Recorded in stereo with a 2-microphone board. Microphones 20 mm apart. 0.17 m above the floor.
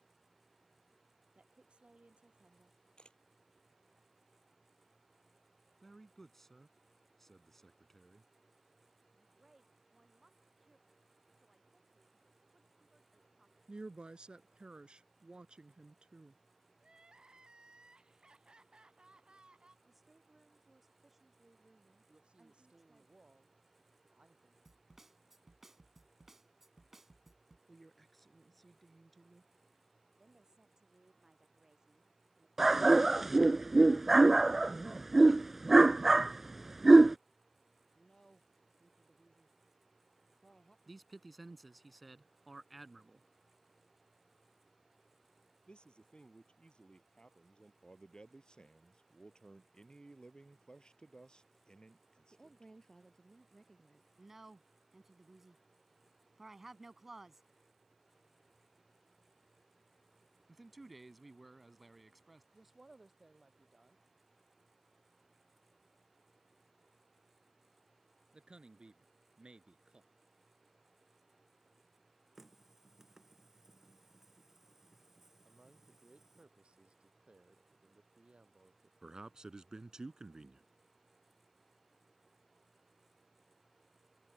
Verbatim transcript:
Let cook slowly until tender. Very good, sir, said the secretary. Great. One must cheer, so I hope we can put comfort as possible. Nearby sat Parrish, watching him too. The stateroom was sufficiently roomy. You have seen the stain on the wall, I think. Will your excellency deign to look? Then they sent to read my declaration. No. These pithy sentences, he said, are admirable. This is a thing which easily happens, and all the deadly sands will turn any living flesh to dust in an instant. The old grandfather did not recognize. No, answered the Boozy, for I have no claws. Within two days, we were, as Larry expressed, just one other thing might be done. The cunning beaver may be caught. Among the great purposes declared in the preamble of the... Perhaps it has been too convenient.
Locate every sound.
1.4 s a woman speaking: 75° right (ahead or behind); by 2.8 s 70° right (ahead or behind)
3.0 s a camera shutter: 60° left (ahead or behind)
5.8 s a man speaking: 15° left (ahead or behind)
9.1 s a woman speaking: 15° right (ahead or behind)
13.7 s a woman speaking: 60° right (ahead or behind)
16.8 s crying: 50° right (ahead or behind)
19.9 s a woman speaking: 10° right (ahead or behind)
22.1 s a woman speaking: 70° right (ahead or behind)
24.6 s a snare drum: 20° right (ahead or behind)
27.7 s a woman speaking: 10° left (ahead or behind)
30.2 s a woman speaking: 35° right (ahead or behind)
32.6 s a dog barking: 15° right (ahead or behind)
38.0 s a woman speaking: 35° left (ahead or behind)
40.9 s a man speaking: centre (ahead or behind)
45.7 s a man speaking: 55° left (ahead or behind)
47.8 s a man speaking: 45° left (ahead or behind)
52.3 s a woman speaking: 25° left (ahead or behind)
54.2 s a woman speaking: 15° right (ahead or behind)
60.5 s a man speaking: centre (ahead or behind)
62.5 s a woman speaking: 10° right (ahead or behind)
68.3 s a man speaking: 55° right (ahead or behind)
72.3 s a running tap: 20° right (ahead or behind)
75.5 s a man speaking: 75° right (ahead or behind)
79.0 s a man speaking: 40° right (ahead or behind)